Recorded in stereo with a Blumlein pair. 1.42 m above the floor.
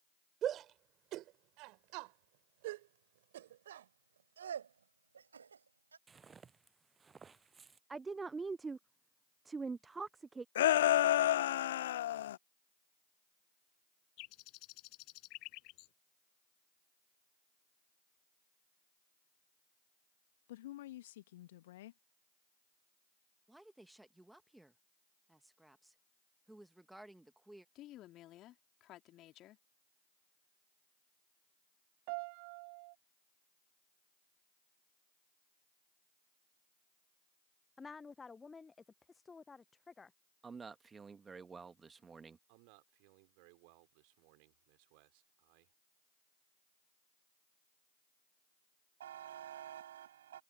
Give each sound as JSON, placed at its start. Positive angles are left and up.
{"t": 0.4, "sound": "a shout", "azimuth_deg": -30}
{"t": 6.1, "sound": "footsteps", "azimuth_deg": -15}
{"t": 7.9, "sound": "a woman speaking", "azimuth_deg": -10}
{"t": 10.6, "sound": "a shout", "azimuth_deg": 60}
{"t": 14.2, "sound": "a bird", "azimuth_deg": 40}
{"t": 20.5, "sound": "a woman speaking", "azimuth_deg": 55}
{"t": 23.5, "sound": "a woman speaking", "azimuth_deg": -5}
{"t": 27.8, "sound": "a woman speaking", "azimuth_deg": 35}
{"t": 32.1, "sound": "a piano", "azimuth_deg": -45}
{"t": 37.8, "sound": "a woman speaking", "azimuth_deg": 15}
{"t": 40.4, "sound": "a man speaking", "azimuth_deg": -15}
{"t": 42.5, "sound": "a man speaking", "azimuth_deg": -45}
{"t": 49.0, "sound": "a buzzer", "azimuth_deg": -60}